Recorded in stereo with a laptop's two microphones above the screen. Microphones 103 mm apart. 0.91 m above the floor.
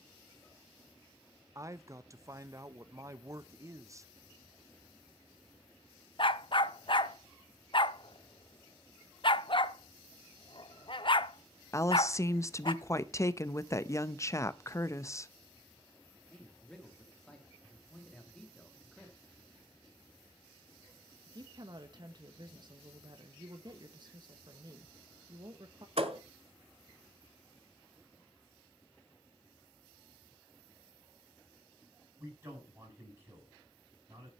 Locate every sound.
1.6 s a man speaking: 30° right (ahead or behind), 0.6 m
6.2 s a dog barking: 55° left (ahead or behind), 0.6 m
11.7 s a woman speaking: 30° left (ahead or behind), 0.8 m
16.3 s a man speaking: 5° left (ahead or behind), 1.4 m
21.3 s a woman speaking: 45° right (ahead or behind), 1.1 m
26.0 s a thud: 70° right (ahead or behind), 1.7 m
32.2 s a man speaking: 25° right (ahead or behind), 7.5 m